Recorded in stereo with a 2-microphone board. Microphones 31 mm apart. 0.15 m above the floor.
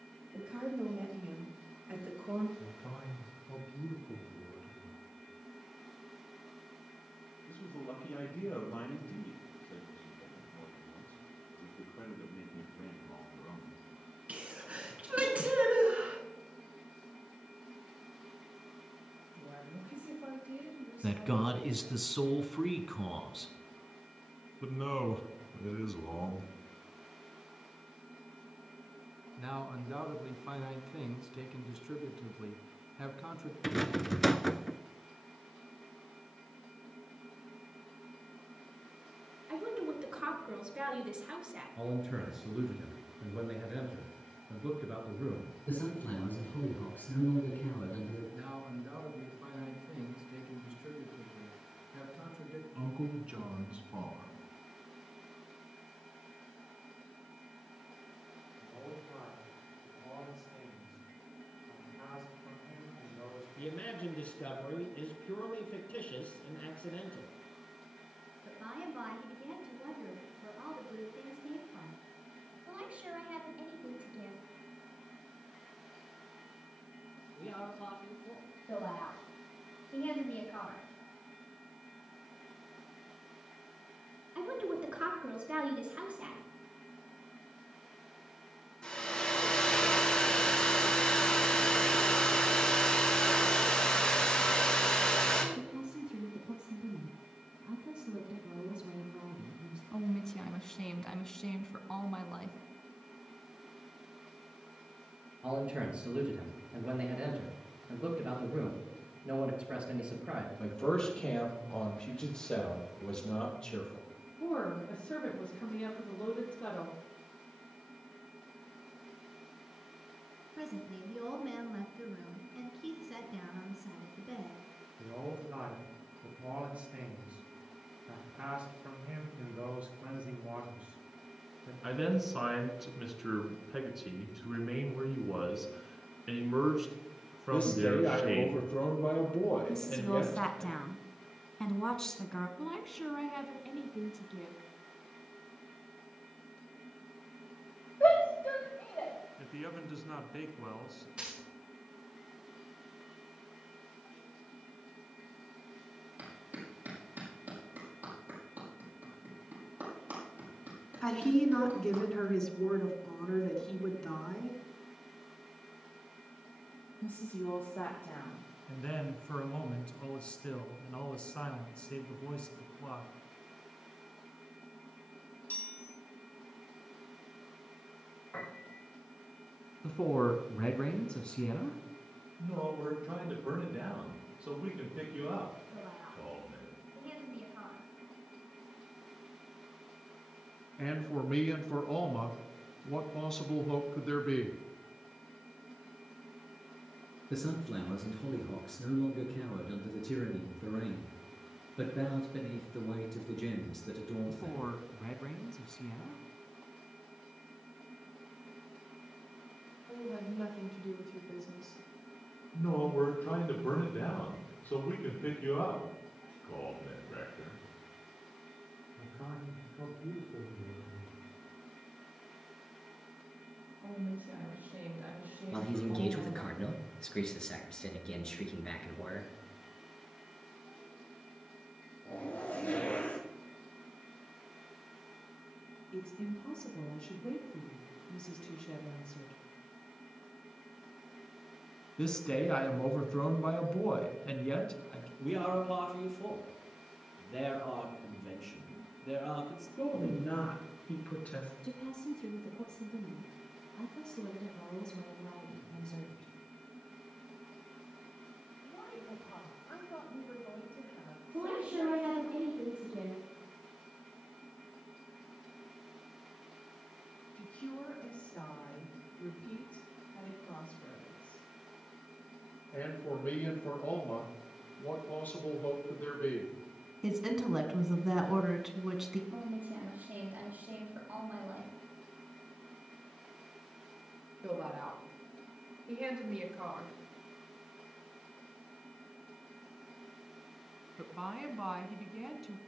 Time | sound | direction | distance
0.3 | a woman speaking | 40° right (ahead or behind) | 5 m
2.6 | a man speaking | 50° left (ahead or behind) | 3 m
7.5 | a man speaking | 70° left (ahead or behind) | 4.5 m
14.3 | a sneeze | 45° right (ahead or behind) | 2.5 m
19.3 | a woman speaking | 60° right (ahead or behind) | 4 m
21.0 | a man speaking | centre (ahead or behind) | 1.2 m
24.6 | a man speaking | 10° left (ahead or behind) | 1.0 m
29.4 | a man speaking | 15° right (ahead or behind) | 1.2 m
33.6 | a rattle | 5° left (ahead or behind) | 0.6 m
39.5 | a woman speaking | 30° right (ahead or behind) | 2.5 m
41.8 | a man speaking | 15° right (ahead or behind) | 1.9 m
45.7 | a man speaking | 70° left (ahead or behind) | 7 m
48.3 | a man speaking | 35° right (ahead or behind) | 2 m
52.8 | a man speaking | 40° right (ahead or behind) | 2 m
58.6 | a man speaking | 5° right (ahead or behind) | 5.5 m
63.6 | a man speaking | 50° left (ahead or behind) | 3.5 m
68.5 | a woman speaking | 30° right (ahead or behind) | 2.5 m
72.7 | a woman speaking | 50° right (ahead or behind) | 3 m
77.3 | a man speaking | 50° left (ahead or behind) | 2.5 m
78.7 | a woman speaking | 60° left (ahead or behind) | 4.5 m
84.3 | a woman speaking | 40° right (ahead or behind) | 2.5 m
88.8 | a hair dryer | 25° left (ahead or behind) | 5.5 m
95.5 | a woman speaking | 40° right (ahead or behind) | 1.4 m
99.9 | a woman speaking | 15° left (ahead or behind) | 1.0 m
105.4 | a man speaking | 40° right (ahead or behind) | 3.5 m
110.6 | a man speaking | 25° left (ahead or behind) | 4.5 m
114.4 | a woman speaking | 45° left (ahead or behind) | 3.5 m
120.6 | a woman speaking | 5° right (ahead or behind) | 1.6 m
125.0 | a man speaking | 45° right (ahead or behind) | 3 m
131.8 | a man speaking | 10° right (ahead or behind) | 2 m
137.5 | a man speaking | 45° left (ahead or behind) | 3.5 m
139.7 | a woman speaking | 15° left (ahead or behind) | 1.3 m
142.6 | a woman speaking | 5° left (ahead or behind) | 1.2 m
148.0 | a shout | 65° left (ahead or behind) | 7.5 m
149.4 | a man speaking | centre (ahead or behind) | 1.3 m
151.2 | a dropped coin | 35° right (ahead or behind) | 6.5 m
156.2 | a clap | 75° right (ahead or behind) | 5.5 m
161.0 | a woman speaking | 20° left (ahead or behind) | 2 m
167.0 | a woman speaking | 75° left (ahead or behind) | 4.5 m
168.7 | a man speaking | 40° left (ahead or behind) | 1.6 m
175.5 | a chime | 75° left (ahead or behind) | 4.5 m
178.3 | a piano | 65° left (ahead or behind) | 3.5 m
179.8 | a man speaking | 30° left (ahead or behind) | 1.1 m
182.4 | a man speaking | 35° right (ahead or behind) | 4.5 m
185.7 | a woman speaking | 45° right (ahead or behind) | 2.5 m
190.8 | a man speaking | 15° left (ahead or behind) | 1.1 m
197.3 | a man speaking | 10° left (ahead or behind) | 2.5 m
204.3 | a man speaking | 15° left (ahead or behind) | 1.2 m
209.9 | a woman speaking | 10° left (ahead or behind) | 4.5 m
212.5 | a man speaking | 70° left (ahead or behind) | 4 m
219.0 | a man speaking | 15° right (ahead or behind) | 6.5 m
223.8 | a woman speaking | 75° right (ahead or behind) | 5 m
225.5 | a man speaking | 25° left (ahead or behind) | 2.5 m
232.1 | a zipper | 65° left (ahead or behind) | 5.5 m
235.9 | a woman speaking | 35° left (ahead or behind) | 3 m
242.0 | a man speaking | 25° left (ahead or behind) | 1.8 m
245.2 | a man speaking | 5° left (ahead or behind) | 3 m
249.8 | a woman speaking | 65° left (ahead or behind) | 3.5 m
251.6 | a woman speaking | 25° left (ahead or behind) | 6 m
258.6 | a woman speaking | 80° left | 7 m
261.3 | a woman speaking | 60° right (ahead or behind) | 5.5 m
267.4 | a woman speaking | 45° left (ahead or behind) | 6.5 m
272.7 | a man speaking | 75° left (ahead or behind) | 4 m
277.0 | a woman speaking | 10° right (ahead or behind) | 1.6 m
279.3 | a woman speaking | 75° right (ahead or behind) | 4.5 m
284.4 | a woman speaking | 30° right (ahead or behind) | 3 m
291.0 | a woman speaking | 5° right (ahead or behind) | 1.2 m